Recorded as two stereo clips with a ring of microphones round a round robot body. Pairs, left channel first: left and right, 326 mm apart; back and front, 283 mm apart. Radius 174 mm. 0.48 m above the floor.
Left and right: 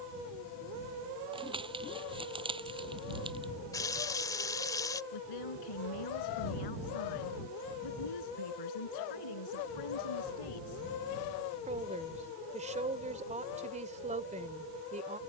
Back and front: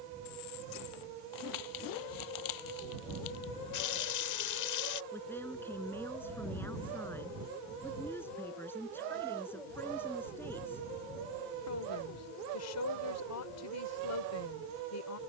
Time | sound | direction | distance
1.3 | crumpling | 165° right | ?
3.7 | a running tap | 170° left | ?
5.1 | a woman speaking | 100° left | ?
11.7 | a woman speaking | 160° right | ?